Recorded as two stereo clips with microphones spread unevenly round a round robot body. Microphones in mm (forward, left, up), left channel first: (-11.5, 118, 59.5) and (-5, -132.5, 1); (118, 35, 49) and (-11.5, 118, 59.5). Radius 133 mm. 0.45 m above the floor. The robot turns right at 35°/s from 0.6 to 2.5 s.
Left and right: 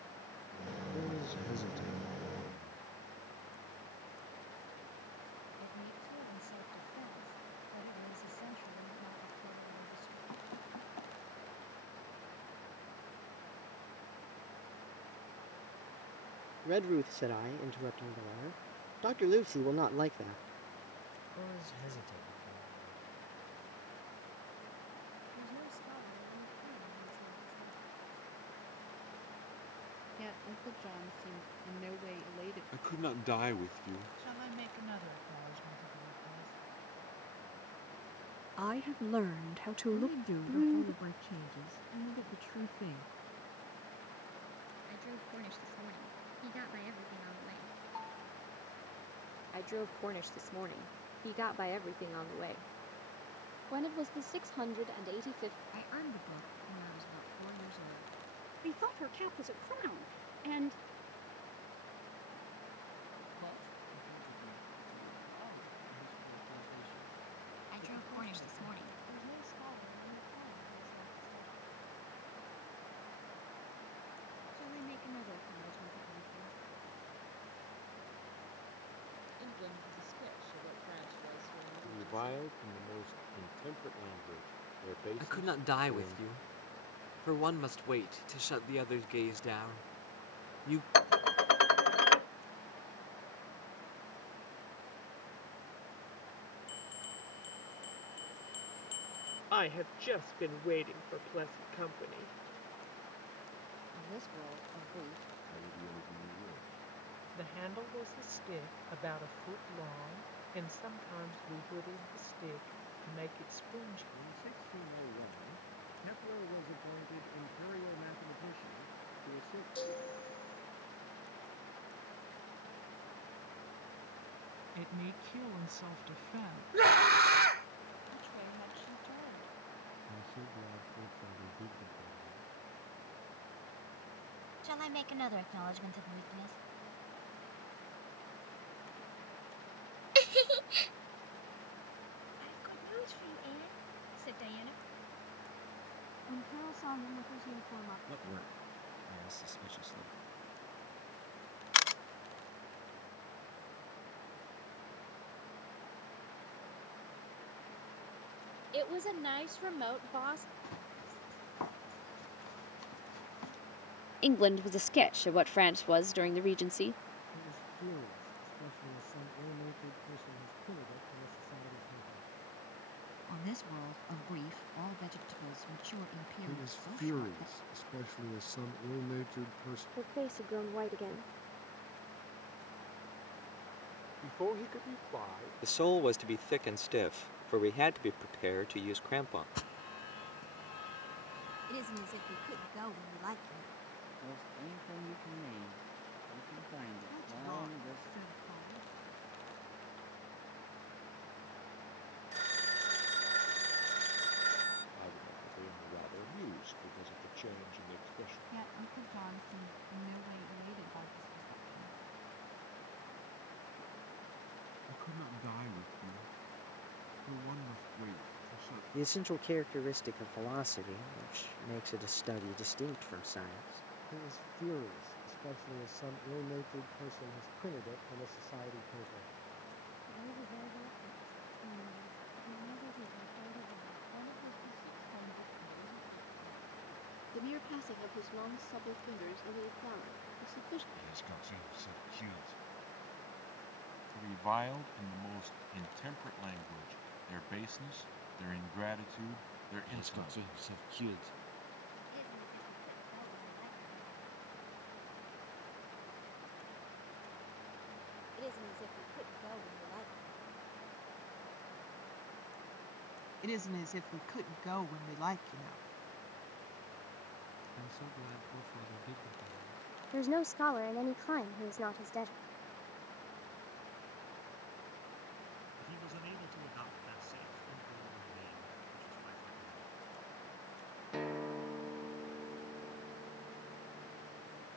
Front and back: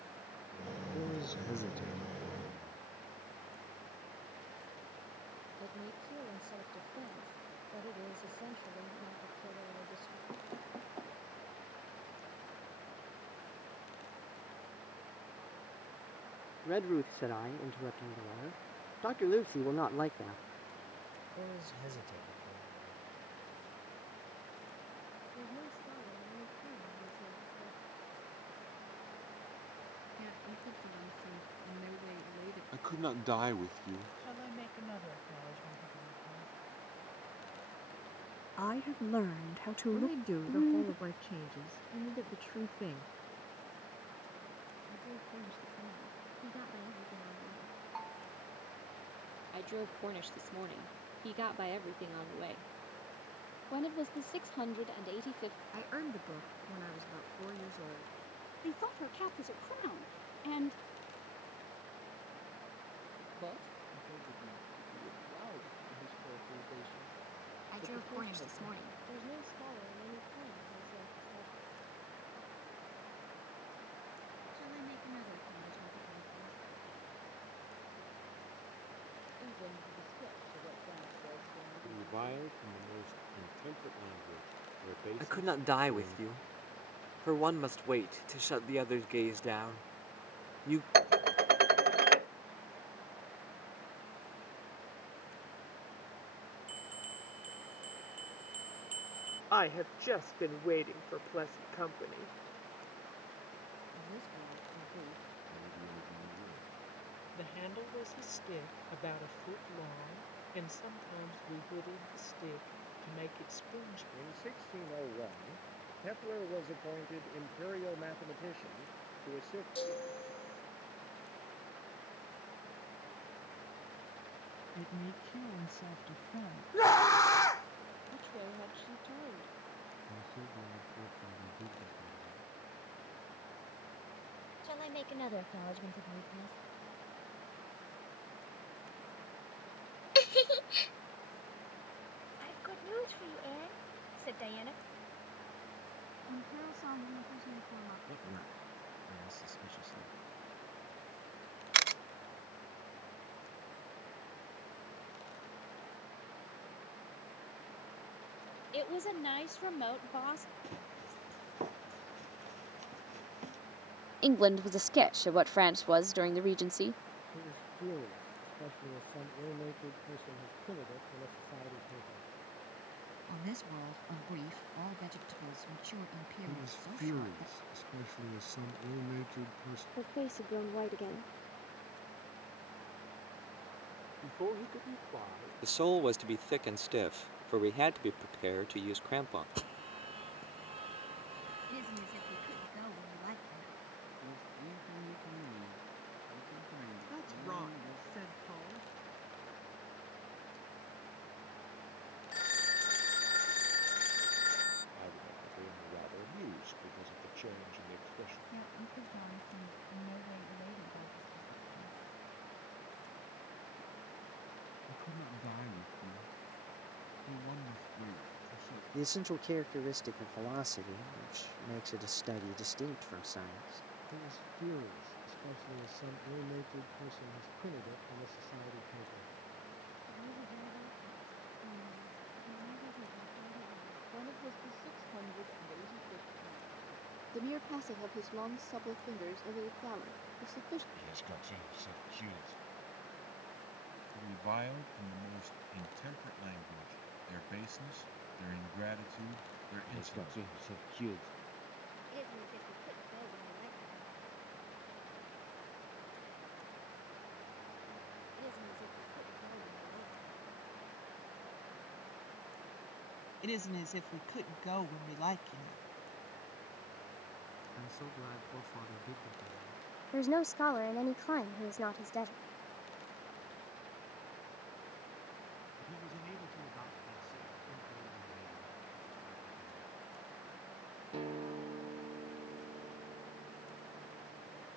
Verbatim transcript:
Liz hesitated. It may appear in self-defense, but it is essentially not a killer or destroyer. Redruth, said I, interrupting Valera. Doctor Lucy will not like that. Liz hesitated for a moment. There's no scholar or king who is not self-defense. Yet Uncle John seemed in no way elated. I could not die with you. Shall I make another acknowledgement of your request? I have learned how to look through the whole of life changes, and you get the true thing. I drove Cornish this morning. He got by everything on the way. I drove Cornish this morning. He got by everything on the way. When it was the six hundred eighty-fifth... I earned the book when I was about four years old. I thought her cap was a crown, and... But, I think that you were proud of his characterization. I drove Cornish this morning. There's no scholar in any time who is like self-defense. Shall I make another acknowledgement of your request? England has a sketch of what France was when revived from the most intemperate language. I could not die with you, for one must wait to shut the other's gaze down. You... I have just been waiting for pleasant company. In this world, in brief, I will be anything you wish. The handle was a stick about a foot long, and sometimes we whittled the stick to make it spongy. In sixteen oh one, Kepler was appointed imperial mathematician to assist you. It may kill in self-defense. Which way had she turned? Shall I make another acknowledgement of weakness? I have good news for you, Anne, said Diana. When Carol saw Winifred's uniform up... What were? I asked suspiciously. It was a nice remote boss. England was a sketch of what France was during the Regency. It was furious, especially as some ill-natured person has printed it in a society paper. On this world of grief, all vegetables mature in periods. It was so furious, especially as some ill-natured person. Her face had grown white again. Before he could reply, the sole was to be thick and stiff, for we had to be prepared to use crampons. It isn't as if we couldn't go when we like to. Just anything you can need, you can find it. That's wrong, said Paul. I remember being rather amused because of the change in the expression. Yet Uncle John seemed in no way elated by this deception. I could not die with you. For one must wait to shut. The essential characteristic of philosophy, which makes it a study distinct from science. It was furious, especially as some ill-natured person has printed it in a society paper. When it was the six hundred eighty-fifth. The mere passing of his long, supple fingers over the flower was sufficient. He has got yourself chills. Reviled in the most intemperate language, their baseness, their ingratitude, their insolence. He has got yourself chills. It isn't as if we couldn't go when we like to. It isn't as if we couldn't go when we like to. It isn't as if we couldn't go when we like, you know. I'm so glad poor father did the thing. There's no scholar in any clime who is not his debtor. He was unable to adopt that self-improving name.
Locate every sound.
0.9 s a man speaking: 20° left; by 2.8 s 75° left
5.6 s a woman speaking: 85° left
10.3 s knocking: 85° left
16.6 s a man speaking: 105° right
21.4 s a man speaking: 130° left
25.4 s a woman speaking: 110° right
30.2 s a woman speaking: straight behind
32.7 s a man speaking: 130° left
34.2 s a woman speaking: 120° right
38.6 s a woman speaking: 60° right
39.9 s a woman speaking: 50° left
44.9 s a woman speaking: 140° right
48.0 s a bell: 60° left
49.5 s a woman speaking: straight behind
53.7 s a woman speaking: 45° right
55.7 s a woman speaking: 75° left
58.6 s a woman speaking: 60° right
63.4 s a man speaking: 85° left
67.7 s a woman speaking: 75° left
69.1 s a woman speaking: 90° left
74.5 s a woman speaking: 155° left
79.4 s a woman speaking: 135° right
81.8 s a man speaking: 170° left
85.2 s a man speaking: 70° left
90.9 s dishes clattering: 135° left
96.7 s a bell: 110° left
99.5 s a woman speaking: 30° left
103.9 s a woman speaking: 165° right
105.5 s a man speaking: 160° left
107.3 s a woman speaking: 15° right
114.1 s a man speaking: 60° left
119.8 s a chime: 20° left
124.8 s a woman speaking: 90° right
126.7 s a scream: 95° right
128.1 s a woman speaking: 85° left
130.1 s a man speaking: 145° right
134.6 s a woman speaking: 90° right
140.2 s a giggle: 40° right
142.4 s a woman speaking: 45° left
146.3 s a woman speaking: 165° left
148.1 s a man speaking: 160° right
151.7 s a camera shutter: 135° left
158.7 s a woman speaking: 45° right
160.6 s running footsteps: 105° left
164.2 s a woman speaking: 135° left
167.3 s a man speaking: 50° left
173.3 s a woman speaking: 135° left
176.5 s a man speaking: 165° left
180.0 s a woman speaking: 15° right
184.2 s a man speaking: 170° right
185.6 s a man speaking: 155° left
189.6 s an alarm: 100° left
191.7 s a woman speaking: 165° right
194.2 s a man speaking: 175° right
197.1 s a woman speaking: 65° left
202.3 s a phone ringing: 40° right
204.9 s a man speaking: 140° left
208.5 s a woman speaking: 65° right
214.9 s a man speaking: 45° right
218.9 s a man speaking: 170° right
224.1 s a man speaking: 170° left
230.1 s a woman speaking: 155° left
234.1 s a woman speaking: 80° left
237.3 s a woman speaking: 85° left
240.9 s a man speaking: 110° left
244.2 s a man speaking: straight behind
249.9 s a man speaking: 120° right
252.1 s a woman speaking: 105° left
258.4 s a woman speaking: 175° right
263.4 s a woman speaking: 10° left
267.8 s a man speaking: 40° left
270.1 s a woman speaking: 5° right
275.8 s a man speaking: 120° right
281.1 s a guitar: 165° right